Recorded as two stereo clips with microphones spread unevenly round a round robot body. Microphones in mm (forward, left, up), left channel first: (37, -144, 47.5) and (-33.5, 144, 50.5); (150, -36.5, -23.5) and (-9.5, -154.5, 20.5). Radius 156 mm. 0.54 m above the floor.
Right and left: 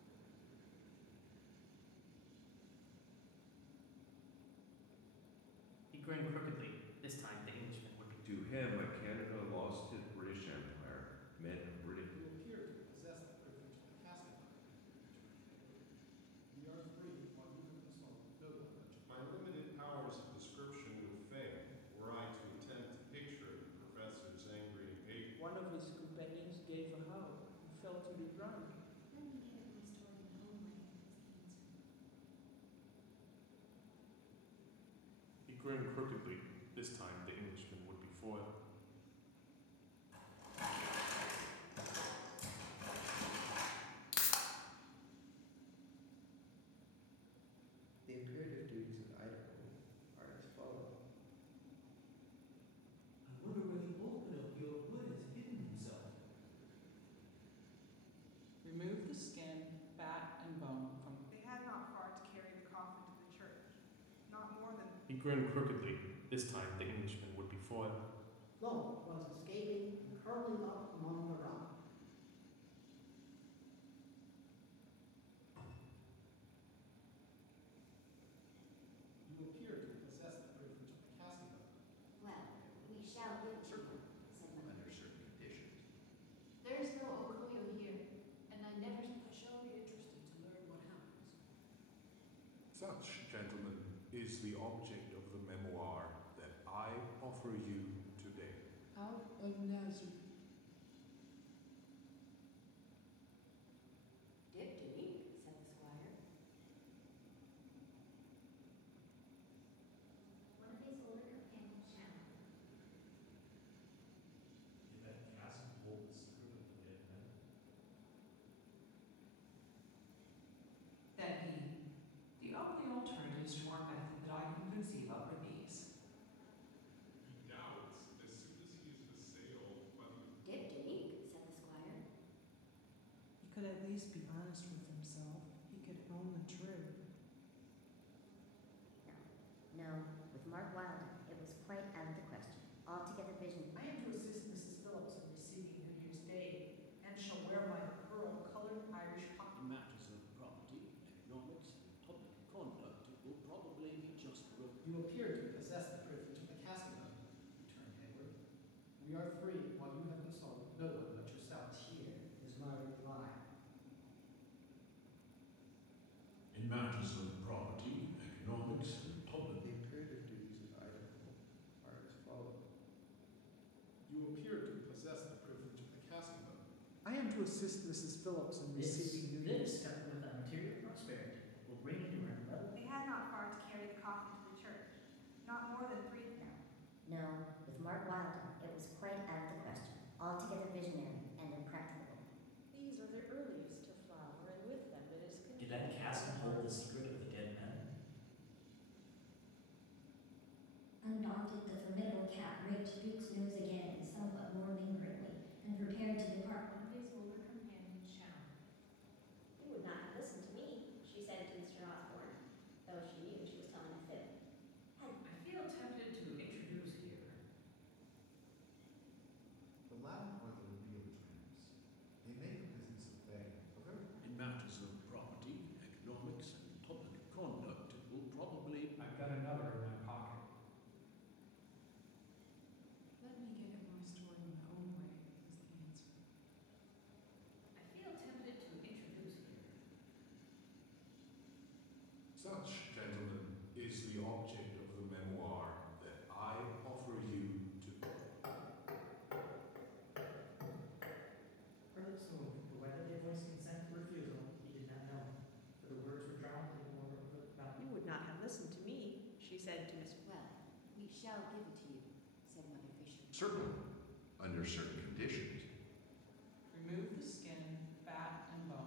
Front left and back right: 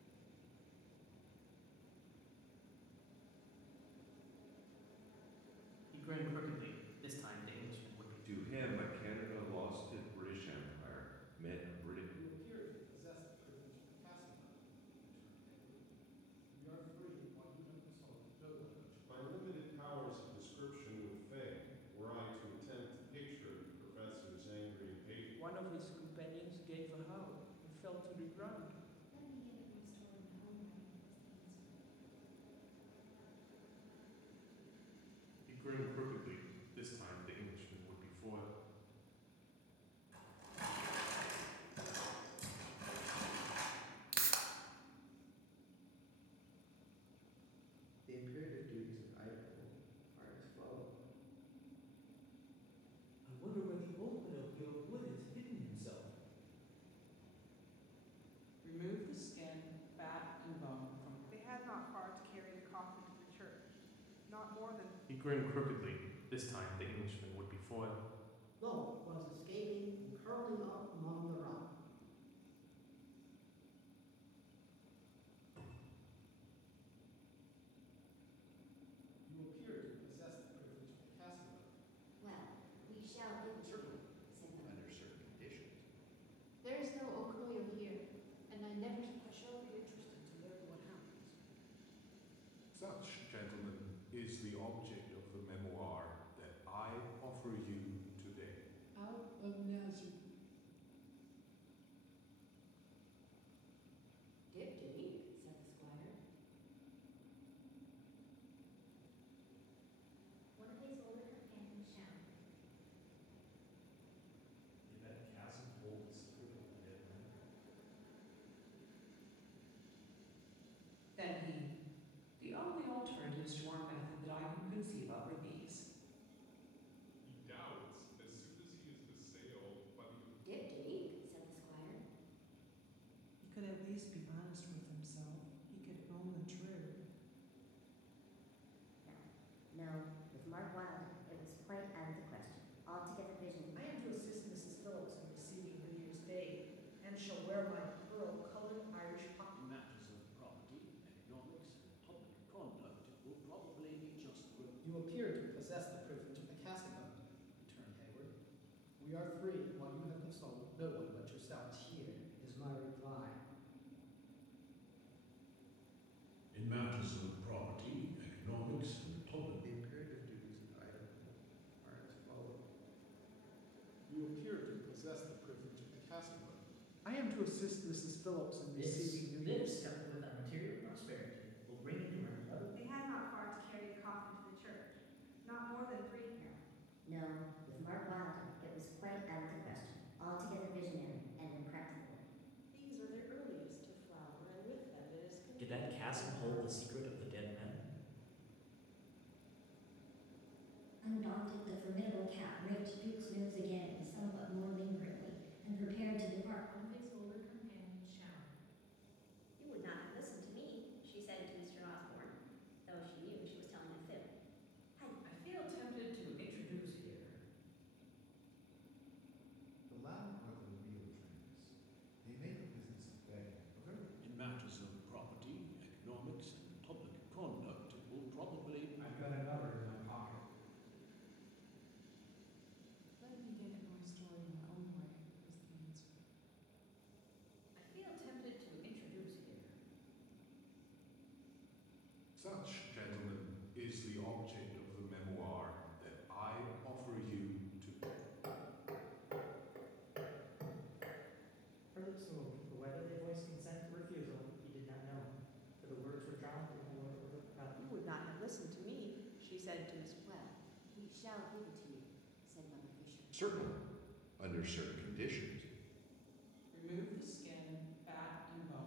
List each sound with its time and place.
5.9 s a man speaking: 70° right, 1.1 m
8.2 s a man speaking: 100° right, 0.7 m
12.1 s a man speaking: 120° left, 1.2 m
19.1 s a man speaking: 155° left, 1.2 m
25.4 s a woman speaking: 25° right, 0.9 m
29.1 s a woman speaking: 50° left, 1.0 m
35.5 s a man speaking: 170° left, 0.8 m
40.1 s a drawer: 120° right, 2.5 m
44.1 s a pop: 100° right, 0.7 m
48.1 s a man speaking: 160° left, 0.9 m
53.2 s a man speaking: 35° right, 1.4 m
58.6 s a woman speaking: 50° left, 0.7 m
61.3 s a woman speaking: 55° right, 1.0 m
65.1 s a man speaking: 95° left, 0.6 m
68.6 s a man speaking: 130° right, 1.6 m
75.6 s a cupboard door: 85° right, 1.6 m
79.3 s a man speaking: 95° left, 1.3 m
82.2 s a woman speaking: 130° right, 1.4 m
83.6 s a man speaking: 100° right, 1.1 m
86.6 s a woman speaking: 65° right, 1.9 m
89.2 s a man speaking: 55° right, 1.8 m
92.7 s a man speaking: 35° left, 0.6 m
99.0 s a woman speaking: 120° right, 0.6 m
104.5 s a woman speaking: 125° right, 1.6 m
110.6 s a woman speaking: 50° right, 1.9 m
114.9 s a man speaking: 30° right, 2.5 m
121.2 s a woman speaking: 100° right, 2 m
127.2 s a man speaking: 55° right, 2.5 m
130.4 s a woman speaking: 115° right, 1.4 m
133.4 s a woman speaking: 115° right, 0.7 m
139.0 s a woman speaking: 5° left, 0.6 m
143.8 s a woman speaking: 85° right, 2.5 m
149.5 s a man speaking: 75° left, 0.6 m
154.8 s a man speaking: 70° right, 2.0 m
161.6 s a man speaking: 40° right, 1.7 m
166.5 s a man speaking: 115° right, 2.5 m
169.6 s a man speaking: 135° right, 0.8 m
174.1 s a man speaking: 65° right, 1.2 m
177.1 s a woman speaking: 10° right, 0.8 m
178.7 s a man speaking: 125° right, 1.0 m
182.8 s a woman speaking: 175° right, 1.6 m
186.4 s a woman speaking: 160° left, 1.1 m
192.7 s a woman speaking: 40° left, 0.8 m
195.6 s a man speaking: 50° right, 1.7 m
201.0 s a woman speaking: 140° right, 1.6 m
206.7 s a woman speaking: 90° right, 2 m
209.6 s a woman speaking: straight ahead, 2 m
215.2 s a man speaking: 35° right, 2.5 m
219.9 s a man speaking: straight behind, 1.3 m
224.2 s a man speaking: 85° right, 0.8 m
229.0 s a man speaking: 165° right, 1.6 m
233.2 s a woman speaking: 65° right, 1.0 m
237.8 s a man speaking: 70° right, 2 m
242.4 s a man speaking: 35° right, 1.3 m
248.0 s hammering: 90° right, 1.4 m
251.9 s a man speaking: 35° right, 1.1 m
257.8 s a woman speaking: 65° right, 0.7 m
260.2 s a woman speaking: 60° right, 0.7 m
263.3 s a man speaking: 90° right, 1.0 m
266.7 s a woman speaking: 10° left, 1.5 m